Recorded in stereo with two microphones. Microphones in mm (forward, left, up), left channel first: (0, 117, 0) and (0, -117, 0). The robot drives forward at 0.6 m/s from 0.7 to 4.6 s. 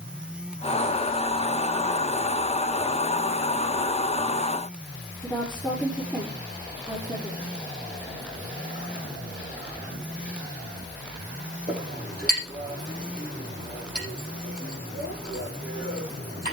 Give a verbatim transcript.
Without stopping to think, I said it.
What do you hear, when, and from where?
5.2 s a woman speaking: 10° right (ahead or behind), 5.5 m
11.7 s a clink: 40° right (ahead or behind), 7 m